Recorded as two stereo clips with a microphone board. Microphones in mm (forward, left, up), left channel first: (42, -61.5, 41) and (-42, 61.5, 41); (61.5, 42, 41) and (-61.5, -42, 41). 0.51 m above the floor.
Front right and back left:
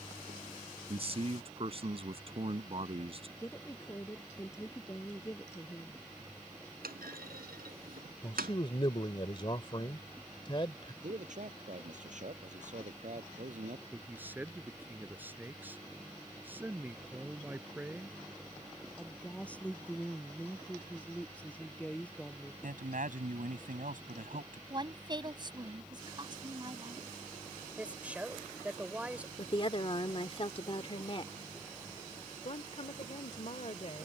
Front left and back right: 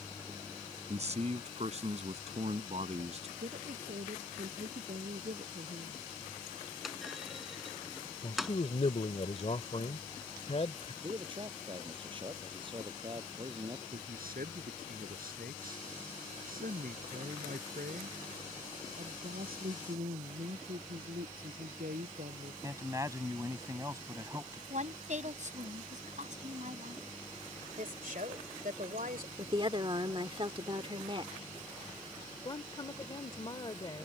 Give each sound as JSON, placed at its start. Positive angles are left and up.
{"t": 0.9, "sound": "a man speaking", "azimuth_deg": 175}
{"t": 3.4, "sound": "a woman speaking", "azimuth_deg": -125}
{"t": 6.8, "sound": "a clunk", "azimuth_deg": 125}
{"t": 8.2, "sound": "a man speaking", "azimuth_deg": -5}
{"t": 11.0, "sound": "a man speaking", "azimuth_deg": 160}
{"t": 13.9, "sound": "a man speaking", "azimuth_deg": -160}
{"t": 19.0, "sound": "a woman speaking", "azimuth_deg": -135}
{"t": 22.6, "sound": "a man speaking", "azimuth_deg": 145}
{"t": 24.7, "sound": "a woman speaking", "azimuth_deg": 180}
{"t": 27.8, "sound": "a woman speaking", "azimuth_deg": -155}
{"t": 29.4, "sound": "a woman speaking", "azimuth_deg": -100}
{"t": 32.5, "sound": "a woman speaking", "azimuth_deg": -20}